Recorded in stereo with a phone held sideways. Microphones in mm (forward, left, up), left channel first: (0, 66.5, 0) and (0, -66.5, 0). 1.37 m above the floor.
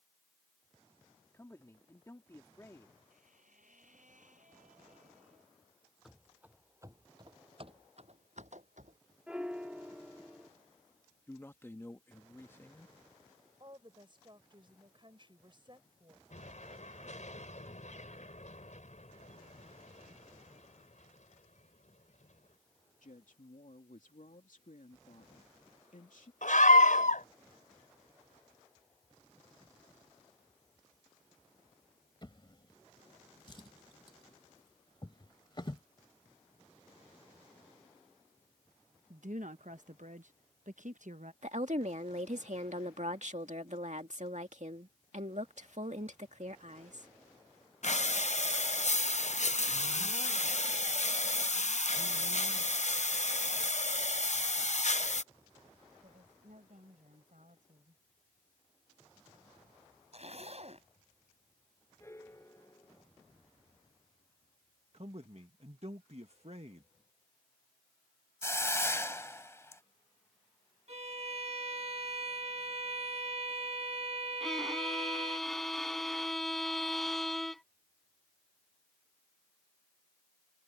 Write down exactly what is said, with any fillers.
Come with me, and don't be afraid. Do not they know everything? All the best doctors in the country were sent for. Judge Moore was Rob's grandfather, and she... Do not cross the bridge, but keep to your right. The elder man laid his hand on the broad shoulder of the lad so like him, and looked full into the clear eyes. There is no danger in solitude. Come with me, and don't be afraid.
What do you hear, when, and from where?
1.3 s a man speaking: 20° left (ahead or behind)
3.1 s a squeak: 75° right (ahead or behind)
6.0 s running footsteps: 5° right (ahead or behind); by 9.0 s 70° right (ahead or behind)
9.3 s a piano: 10° right (ahead or behind)
11.3 s a man speaking: 20° left (ahead or behind)
13.6 s a woman speaking: 40° right (ahead or behind)
16.3 s an explosion: 65° left (ahead or behind)
23.0 s a woman speaking: 80° left
26.4 s a scream: 80° left
32.2 s a drawer: 40° left (ahead or behind)
39.1 s a woman speaking: 70° right (ahead or behind)
41.4 s a woman speaking: 65° right (ahead or behind)
47.8 s breathing: 60° left (ahead or behind)
56.0 s a woman speaking: 70° right (ahead or behind)
60.1 s a zipper: 55° right (ahead or behind)
62.0 s a piano: 20° left (ahead or behind)
64.9 s a man speaking: 50° right (ahead or behind)
68.4 s a hiss: 20° left (ahead or behind)
70.9 s a violin: 50° right (ahead or behind)
74.4 s a violin: centre (ahead or behind)